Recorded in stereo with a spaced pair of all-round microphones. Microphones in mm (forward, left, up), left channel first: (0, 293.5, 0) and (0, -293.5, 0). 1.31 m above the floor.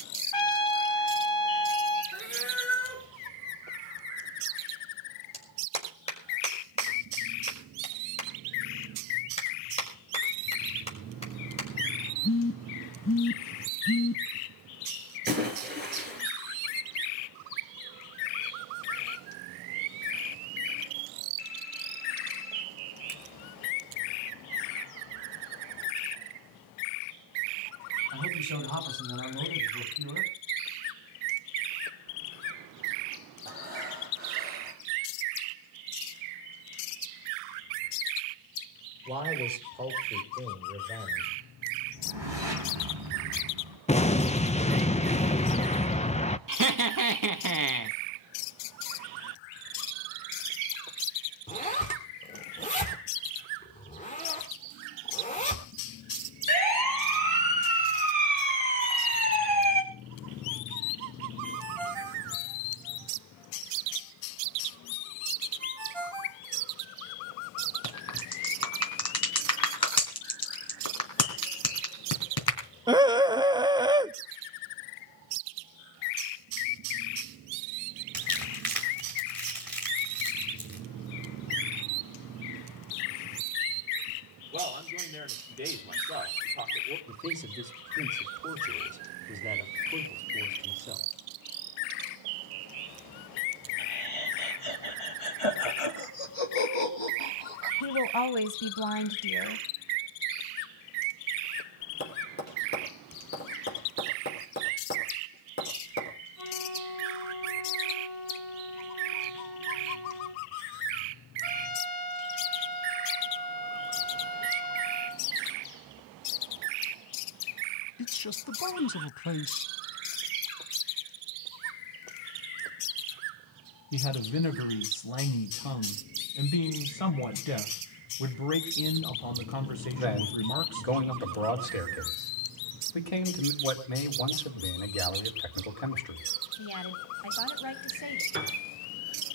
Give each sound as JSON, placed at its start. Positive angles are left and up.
{"t": 0.3, "sound": "a trumpet", "side_deg": 55, "distance_m": 4.0}
{"t": 2.1, "sound": "a cat meowing", "side_deg": 0, "distance_m": 4.0}
{"t": 5.3, "sound": "a clap", "side_deg": 10, "distance_m": 5.5}
{"t": 12.2, "sound": "a phone buzzing", "side_deg": 20, "distance_m": 1.7}
{"t": 15.3, "sound": "a splash", "side_deg": -15, "distance_m": 5.5}
{"t": 21.4, "sound": "a phone ringing", "side_deg": -20, "distance_m": 4.5}
{"t": 23.1, "sound": "a finger snap", "side_deg": 80, "distance_m": 3.5}
{"t": 28.1, "sound": "a man speaking", "side_deg": -25, "distance_m": 9.0}
{"t": 33.5, "sound": "breathing", "side_deg": -15, "distance_m": 6.0}
{"t": 39.0, "sound": "a man speaking", "side_deg": -10, "distance_m": 5.0}
{"t": 41.9, "sound": "a whoosh", "side_deg": -45, "distance_m": 4.5}
{"t": 43.9, "sound": "an explosion", "side_deg": 10, "distance_m": 0.6}
{"t": 46.5, "sound": "laughter", "side_deg": -35, "distance_m": 0.8}
{"t": 51.5, "sound": "a zipper", "side_deg": 10, "distance_m": 2.5}
{"t": 56.5, "sound": "a siren", "side_deg": -30, "distance_m": 5.0}
{"t": 61.4, "sound": "a ringtone", "side_deg": -50, "distance_m": 5.0}
{"t": 67.8, "sound": "a crack", "side_deg": 35, "distance_m": 3.5}
{"t": 72.9, "sound": "a scream", "side_deg": -10, "distance_m": 0.5}
{"t": 78.1, "sound": "crumpling", "side_deg": -65, "distance_m": 4.0}
{"t": 84.5, "sound": "a man speaking", "side_deg": -15, "distance_m": 4.0}
{"t": 87.1, "sound": "a man speaking", "side_deg": -10, "distance_m": 2.5}
{"t": 93.8, "sound": "laughter", "side_deg": 60, "distance_m": 2.5}
{"t": 97.8, "sound": "a woman speaking", "side_deg": 50, "distance_m": 1.2}
{"t": 102.0, "sound": "tapping", "side_deg": 15, "distance_m": 4.5}
{"t": 106.4, "sound": "a flute", "side_deg": 30, "distance_m": 3.5}
{"t": 111.4, "sound": "a trumpet", "side_deg": 35, "distance_m": 2.5}
{"t": 118.0, "sound": "a man speaking", "side_deg": 40, "distance_m": 0.6}
{"t": 123.9, "sound": "a man speaking", "side_deg": 70, "distance_m": 1.3}
{"t": 130.0, "sound": "a man speaking", "side_deg": 75, "distance_m": 2.5}
{"t": 136.6, "sound": "a woman speaking", "side_deg": 45, "distance_m": 1.7}
{"t": 138.3, "sound": "a piano", "side_deg": -20, "distance_m": 5.0}